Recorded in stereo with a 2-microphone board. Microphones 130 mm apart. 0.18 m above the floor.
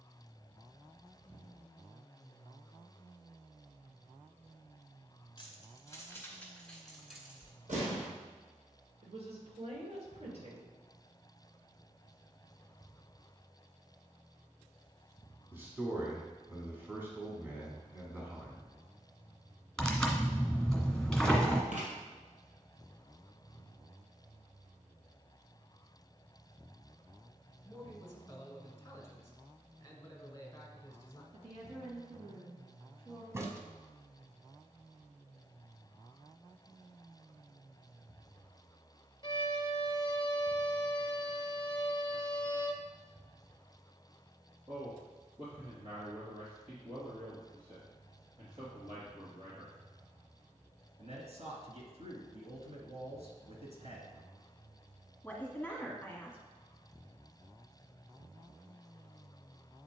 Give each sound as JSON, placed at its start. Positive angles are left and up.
{"t": 5.4, "sound": "keys jangling", "side_deg": 35, "distance_m": 1.5}
{"t": 7.7, "sound": "an explosion", "side_deg": -70, "distance_m": 3.0}
{"t": 9.0, "sound": "a woman speaking", "side_deg": -55, "distance_m": 2.0}
{"t": 15.5, "sound": "a man speaking", "side_deg": -15, "distance_m": 1.3}
{"t": 19.8, "sound": "tearing paper", "side_deg": 5, "distance_m": 1.9}
{"t": 21.7, "sound": "writing", "side_deg": -75, "distance_m": 2.5}
{"t": 27.6, "sound": "a man speaking", "side_deg": 25, "distance_m": 1.7}
{"t": 31.3, "sound": "a woman speaking", "side_deg": -45, "distance_m": 2.5}
{"t": 33.3, "sound": "a crack", "side_deg": -20, "distance_m": 0.8}
{"t": 39.2, "sound": "a violin", "side_deg": 35, "distance_m": 0.6}
{"t": 44.7, "sound": "a man speaking", "side_deg": -55, "distance_m": 2.5}
{"t": 51.0, "sound": "a man speaking", "side_deg": -55, "distance_m": 2.5}
{"t": 55.2, "sound": "a woman speaking", "side_deg": 15, "distance_m": 1.4}